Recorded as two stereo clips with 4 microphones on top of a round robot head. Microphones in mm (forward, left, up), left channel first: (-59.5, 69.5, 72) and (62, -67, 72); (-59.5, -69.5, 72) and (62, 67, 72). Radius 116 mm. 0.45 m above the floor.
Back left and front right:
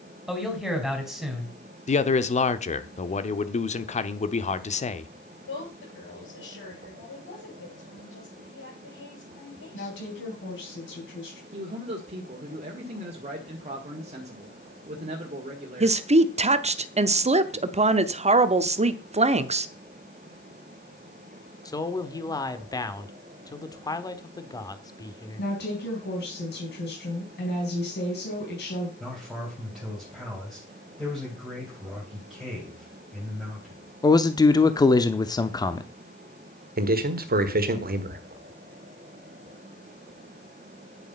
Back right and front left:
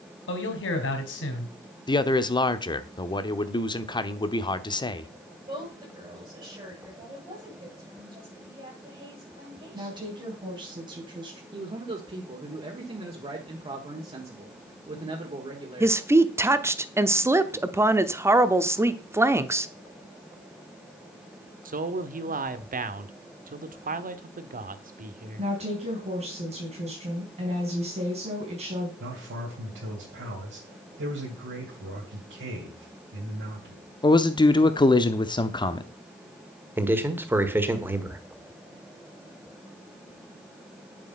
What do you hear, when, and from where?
0.3 s a man speaking: 135° right, 3 m
1.9 s a man speaking: 170° left, 1.0 m
5.5 s a woman speaking: 120° left, 8.5 m
9.7 s a woman speaking: 115° left, 5.5 m
11.5 s a man speaking: 5° right, 1.8 m
15.8 s a woman speaking: 20° right, 1.0 m
21.6 s a man speaking: 70° left, 1.2 m
25.4 s a woman speaking: 105° left, 5 m
29.0 s a man speaking: 40° left, 3 m
34.0 s a man speaking: 175° right, 0.9 m
36.8 s a man speaking: 30° right, 1.6 m